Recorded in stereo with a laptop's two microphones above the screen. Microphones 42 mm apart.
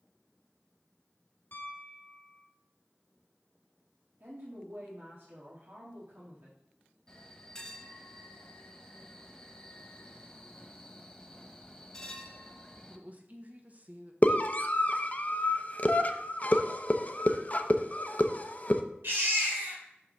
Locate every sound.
1.5 s a piano: 50° left (ahead or behind), 1.4 m
4.2 s a woman speaking: 75° right (ahead or behind), 1.5 m
7.1 s a bell: 15° left (ahead or behind), 0.8 m
12.9 s a woman speaking: 40° right (ahead or behind), 0.8 m
14.2 s a scream: 35° left (ahead or behind), 0.6 m
19.0 s a baby crying: 60° right (ahead or behind), 2.5 m